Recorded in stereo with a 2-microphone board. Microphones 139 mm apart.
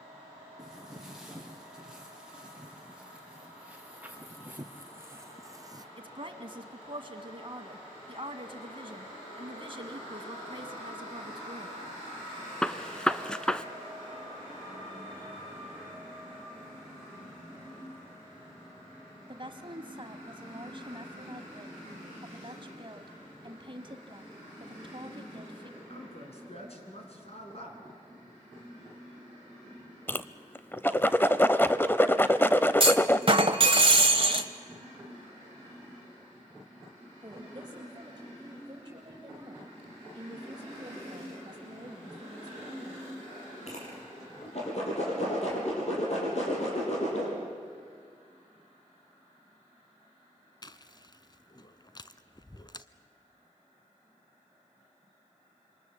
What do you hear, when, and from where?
0.6 s footsteps: 5° right (ahead or behind), 4.5 m; by 5.9 s 30° right (ahead or behind), 0.9 m
6.0 s a woman speaking: 40° right (ahead or behind), 2 m
12.6 s a gunshot: 5° left (ahead or behind), 0.5 m
19.3 s a woman speaking: 40° right (ahead or behind), 1.7 m
25.9 s a man speaking: 50° left (ahead or behind), 4 m
30.1 s a whoosh: 15° left (ahead or behind), 0.6 m
32.8 s a clunk: 40° right (ahead or behind), 1.1 m
37.2 s a woman speaking: 30° right (ahead or behind), 7 m
43.7 s a whoosh: 50° left (ahead or behind), 7 m
50.6 s chewing: 30° left (ahead or behind), 0.6 m